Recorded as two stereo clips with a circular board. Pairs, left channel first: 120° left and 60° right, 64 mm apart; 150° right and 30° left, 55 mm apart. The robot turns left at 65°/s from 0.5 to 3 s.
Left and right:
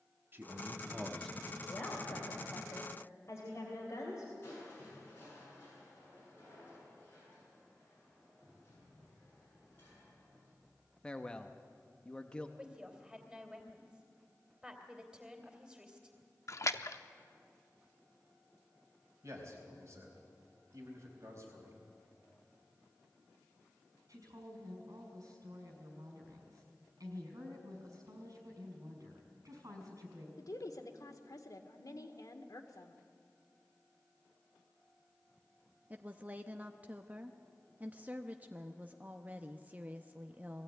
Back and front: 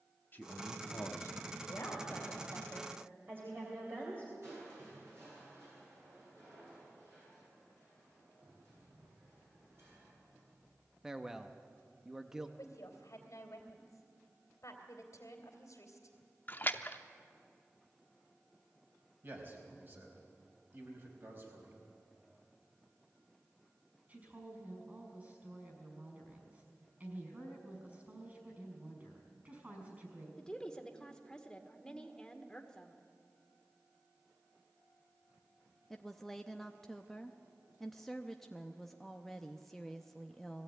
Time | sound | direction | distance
0.3 | a man speaking | 110° right | 1.7 m
1.7 | a woman speaking | 165° left | 3.5 m
4.4 | crushing | 65° left | 9.5 m
11.0 | a man speaking | 90° left | 0.8 m
12.6 | a woman speaking | 135° right | 3 m
16.5 | a splash | 155° left | 0.7 m
19.2 | a man speaking | 20° right | 4.5 m
24.1 | a woman speaking | 30° right | 5.5 m
30.4 | a woman speaking | 135° left | 1.6 m
35.9 | a woman speaking | 75° right | 0.7 m